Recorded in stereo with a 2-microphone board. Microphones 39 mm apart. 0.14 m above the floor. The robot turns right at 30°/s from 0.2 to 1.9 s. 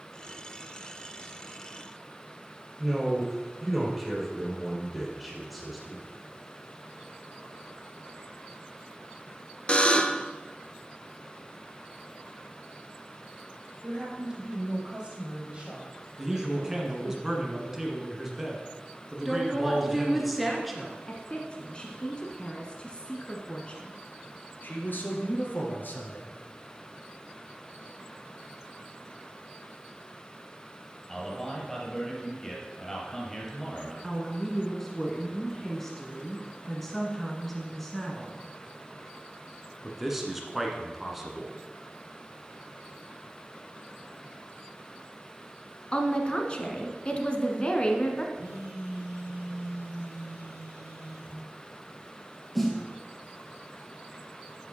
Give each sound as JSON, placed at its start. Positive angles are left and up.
{"t": 2.8, "sound": "a man speaking", "side_deg": -5, "distance_m": 3.0}
{"t": 9.7, "sound": "a buzzer", "side_deg": 25, "distance_m": 0.5}
{"t": 13.8, "sound": "a woman speaking", "side_deg": -25, "distance_m": 4.0}
{"t": 16.2, "sound": "a man speaking", "side_deg": -15, "distance_m": 1.6}
{"t": 19.2, "sound": "a woman speaking", "side_deg": 0, "distance_m": 1.9}
{"t": 21.1, "sound": "a woman speaking", "side_deg": 25, "distance_m": 1.1}
{"t": 24.6, "sound": "a man speaking", "side_deg": 55, "distance_m": 2.0}
{"t": 31.1, "sound": "a man speaking", "side_deg": 10, "distance_m": 3.0}
{"t": 34.0, "sound": "a woman speaking", "side_deg": 10, "distance_m": 1.4}
{"t": 39.8, "sound": "a man speaking", "side_deg": -10, "distance_m": 1.5}
{"t": 45.9, "sound": "a woman speaking", "side_deg": 25, "distance_m": 1.3}
{"t": 48.4, "sound": "a phone buzzing", "side_deg": -70, "distance_m": 5.0}
{"t": 52.5, "sound": "a snare drum", "side_deg": 5, "distance_m": 2.0}